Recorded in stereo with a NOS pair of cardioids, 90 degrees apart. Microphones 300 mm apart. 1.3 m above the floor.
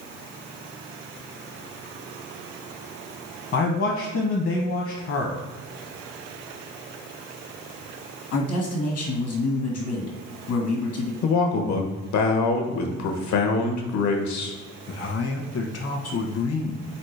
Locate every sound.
3.5 s a man speaking: 45° left, 1.0 m
8.3 s a man speaking: 70° left, 1.9 m
11.2 s a man speaking: 70° left, 1.1 m
14.9 s a man speaking: 55° left, 1.2 m